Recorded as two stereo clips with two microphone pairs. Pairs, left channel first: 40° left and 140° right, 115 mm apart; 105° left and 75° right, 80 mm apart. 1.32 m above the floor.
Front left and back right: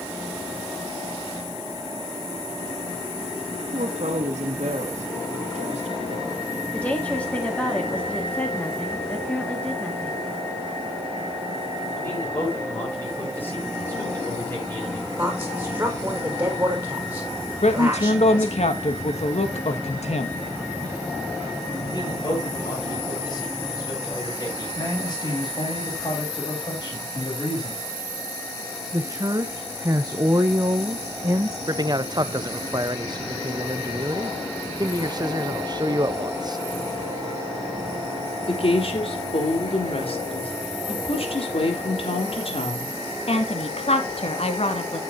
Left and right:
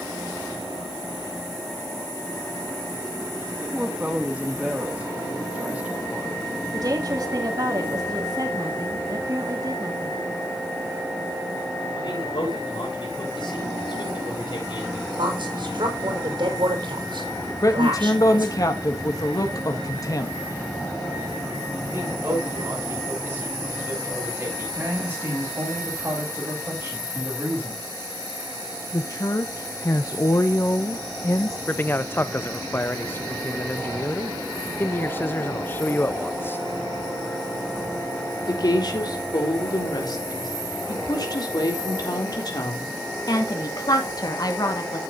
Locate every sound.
3.6 s a woman speaking: 150° right, 1.8 m
6.7 s a woman speaking: 40° right, 1.8 m
12.0 s a man speaking: 110° left, 6 m
15.2 s a woman speaking: 65° right, 5 m
17.6 s a man speaking: 60° left, 1.7 m
21.9 s a man speaking: 15° right, 7.5 m
24.8 s a man speaking: 15° right, 7 m
28.9 s a woman speaking: 155° left, 0.8 m
31.7 s a man speaking: 165° left, 0.7 m
38.5 s a woman speaking: 75° left, 3.5 m
43.3 s a woman speaking: 70° left, 2.5 m